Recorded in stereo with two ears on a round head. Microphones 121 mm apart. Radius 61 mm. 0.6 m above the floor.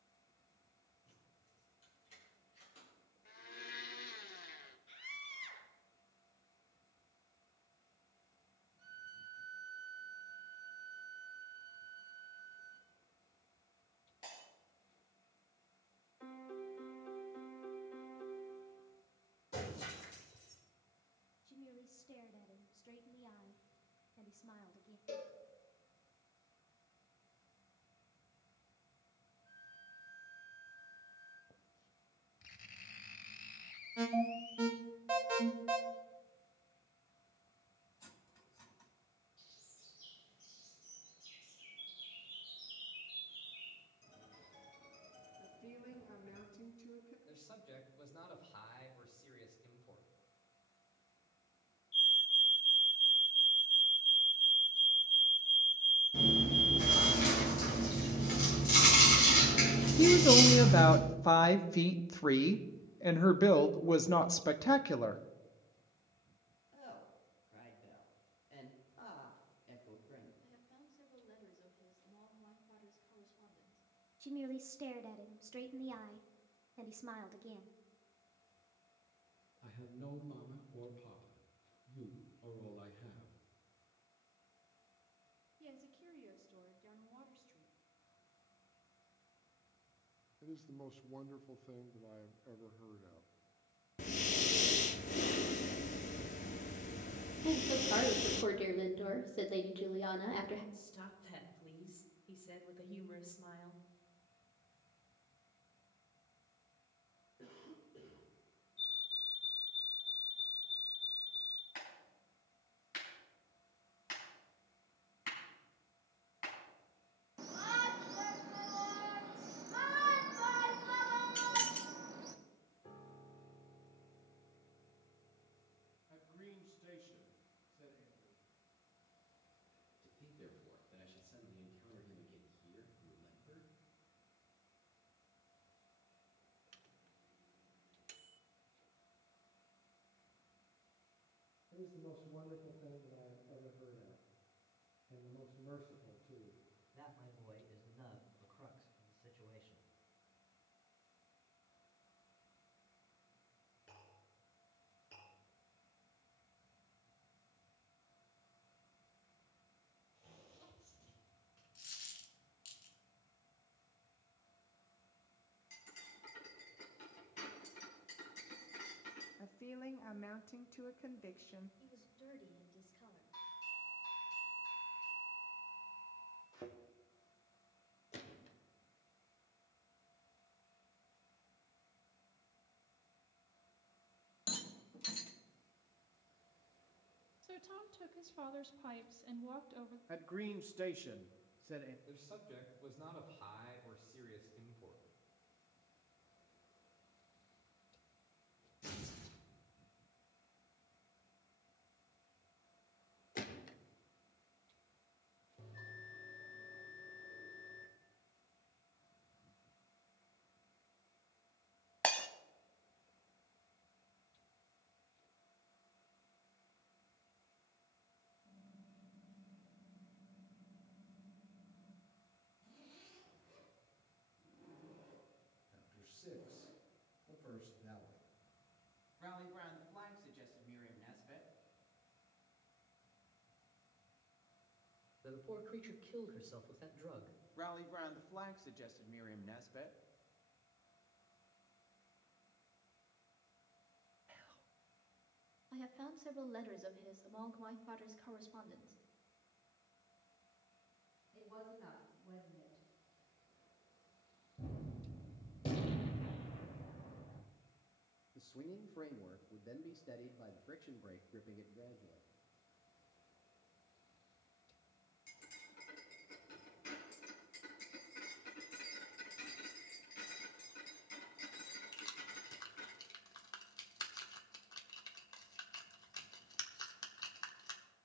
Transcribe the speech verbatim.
She merely stared at him, straight in the eye, and he smiled again. A feeling amounting to a... Their subject was not of high or serious import. He was only about five feet three, and her build was not spectacular. Oh, cried Belle. And ah, echoed Grim. I have found several letters of his long Whitewater's correspondence. She merely stared at him, straight in the eye, and he smiled again. I have no mama or papa. You are all I have. He has a curio store down Water Street. It is the most wonderful thing that I have ever heard of. I'm so sorry for poor dear Lindor, said Lady Juliana after... Stop that, please, he said with a humorous smile. At Green Station, said Anthony. To think, therefore, that I should suddenly encounter him again here in Lemberg? It is the most wonderful thing that I have ever heard of, and the most merciful, too. That, my boy, is the nub, the crux of the situation. A feeling amounting to a conviction. He was dirty and discolored. So Tom took his father's pipes and walked over... At Green Station, said Anthony. Their subject was not of high or serious import. Chapter six. The First Dally. Rally round the flag, suggested Miriam Nesbit. Then the poor creature killed herself with that drug. Rally round the flag, suggested Miriam Nesbit. I have found several letters of his among Whitewater's correspondence. It was enough, wasn't it? The swinging framework would then be steadied by the friction brake gripping it gradually.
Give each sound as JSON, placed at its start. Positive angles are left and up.
{"t": 1.1, "sound": "keys jangling", "side_deg": 50, "distance_m": 5.0}
{"t": 3.2, "sound": "a blender", "side_deg": 70, "distance_m": 0.8}
{"t": 4.9, "sound": "a scream", "side_deg": 45, "distance_m": 5.0}
{"t": 8.8, "sound": "a violin", "side_deg": -30, "distance_m": 1.6}
{"t": 14.2, "sound": "breaking glass", "side_deg": 35, "distance_m": 7.5}
{"t": 16.2, "sound": "a piano", "side_deg": 10, "distance_m": 0.8}
{"t": 19.5, "sound": "breaking glass", "side_deg": 55, "distance_m": 5.5}
{"t": 21.4, "sound": "a woman speaking", "side_deg": 25, "distance_m": 1.0}
{"t": 25.1, "sound": "a cowbell", "side_deg": 65, "distance_m": 4.5}
{"t": 29.4, "sound": "a violin", "side_deg": 75, "distance_m": 6.0}
{"t": 31.5, "sound": "writing", "side_deg": 65, "distance_m": 0.7}
{"t": 34.0, "sound": "an alarm", "side_deg": -10, "distance_m": 1.5}
{"t": 38.0, "sound": "cutlery clinking", "side_deg": 25, "distance_m": 2.0}
{"t": 39.4, "sound": "a bird", "side_deg": 35, "distance_m": 7.5}
{"t": 44.0, "sound": "a ringtone", "side_deg": 55, "distance_m": 7.0}
{"t": 45.4, "sound": "a woman speaking", "side_deg": 60, "distance_m": 5.0}
{"t": 47.3, "sound": "a man speaking", "side_deg": 30, "distance_m": 2.5}
{"t": 51.9, "sound": "a fire alarm", "side_deg": 45, "distance_m": 2.5}
{"t": 56.1, "sound": "chewing", "side_deg": 60, "distance_m": 4.0}
{"t": 60.0, "sound": "a woman speaking", "side_deg": 25, "distance_m": 0.6}
{"t": 66.7, "sound": "a woman speaking", "side_deg": 50, "distance_m": 1.8}
{"t": 70.4, "sound": "a woman speaking", "side_deg": 60, "distance_m": 1.8}
{"t": 74.2, "sound": "a woman speaking", "side_deg": -20, "distance_m": 0.9}
{"t": 79.6, "sound": "a man speaking", "side_deg": 70, "distance_m": 3.5}
{"t": 85.6, "sound": "a woman speaking", "side_deg": -50, "distance_m": 1.1}
{"t": 90.4, "sound": "a man speaking", "side_deg": 5, "distance_m": 0.6}
{"t": 94.0, "sound": "breathing", "side_deg": 60, "distance_m": 0.6}
{"t": 97.4, "sound": "a woman speaking", "side_deg": 45, "distance_m": 1.4}
{"t": 100.7, "sound": "a woman speaking", "side_deg": 40, "distance_m": 2.5}
{"t": 107.4, "sound": "a cough", "side_deg": 45, "distance_m": 2.5}
{"t": 108.8, "sound": "a fire alarm", "side_deg": 50, "distance_m": 3.0}
{"t": 111.8, "sound": "a clap", "side_deg": 70, "distance_m": 4.0}
{"t": 117.4, "sound": "a shout", "side_deg": -25, "distance_m": 1.3}
{"t": 121.3, "sound": "keys jangling", "side_deg": 10, "distance_m": 0.7}
{"t": 122.8, "sound": "a piano", "side_deg": 35, "distance_m": 1.0}
{"t": 126.1, "sound": "a man speaking", "side_deg": 45, "distance_m": 4.5}
{"t": 130.0, "sound": "a man speaking", "side_deg": 45, "distance_m": 7.0}
{"t": 136.7, "sound": "a microwave", "side_deg": -55, "distance_m": 1.0}
{"t": 141.7, "sound": "a man speaking", "side_deg": 50, "distance_m": 3.0}
{"t": 146.9, "sound": "a man speaking", "side_deg": -10, "distance_m": 3.0}
{"t": 153.9, "sound": "a clink", "side_deg": 15, "distance_m": 7.5}
{"t": 160.2, "sound": "footsteps", "side_deg": 20, "distance_m": 7.5}
{"t": 161.8, "sound": "a dropped coin", "side_deg": 75, "distance_m": 1.4}
{"t": 165.7, "sound": "cutlery clinking", "side_deg": 60, "distance_m": 3.0}
{"t": 169.4, "sound": "a woman speaking", "side_deg": 20, "distance_m": 0.6}
{"t": 171.8, "sound": "a woman speaking", "side_deg": 35, "distance_m": 2.0}
{"t": 173.3, "sound": "a doorbell", "side_deg": 30, "distance_m": 2.0}
{"t": 176.5, "sound": "a thud", "side_deg": 25, "distance_m": 1.7}
{"t": 178.1, "sound": "a gunshot", "side_deg": 50, "distance_m": 1.3}
{"t": 184.5, "sound": "a rattle", "side_deg": 40, "distance_m": 1.6}
{"t": 187.4, "sound": "a woman speaking", "side_deg": -35, "distance_m": 0.7}
{"t": 190.1, "sound": "a man speaking", "side_deg": -15, "distance_m": 0.6}
{"t": 192.1, "sound": "a man speaking", "side_deg": -15, "distance_m": 1.7}
{"t": 198.8, "sound": "tearing paper", "side_deg": 75, "distance_m": 4.0}
{"t": 203.3, "sound": "a gunshot", "side_deg": 70, "distance_m": 0.9}
{"t": 205.6, "sound": "a bell", "side_deg": 45, "distance_m": 1.9}
{"t": 212.0, "sound": "breaking glass", "side_deg": 10, "distance_m": 0.8}
{"t": 218.4, "sound": "typing on a keyboard", "side_deg": 30, "distance_m": 5.5}
{"t": 222.6, "sound": "a zipper", "side_deg": 15, "distance_m": 6.0}
{"t": 225.7, "sound": "a man speaking", "side_deg": 10, "distance_m": 3.5}
{"t": 229.2, "sound": "a woman speaking", "side_deg": 10, "distance_m": 4.5}
{"t": 235.2, "sound": "a man speaking", "side_deg": -10, "distance_m": 2.0}
{"t": 237.6, "sound": "a woman speaking", "side_deg": 25, "distance_m": 0.8}
{"t": 244.3, "sound": "whispering", "side_deg": -10, "distance_m": 0.7}
{"t": 245.7, "sound": "a woman speaking", "side_deg": -10, "distance_m": 1.3}
{"t": 251.3, "sound": "a woman speaking", "side_deg": 10, "distance_m": 5.0}
{"t": 254.6, "sound": "a gunshot", "side_deg": 40, "distance_m": 1.2}
{"t": 258.4, "sound": "a man speaking", "side_deg": 30, "distance_m": 0.8}
{"t": 265.3, "sound": "cutlery clinking", "side_deg": 75, "distance_m": 4.0}
{"t": 271.9, "sound": "keys jangling", "side_deg": 30, "distance_m": 1.1}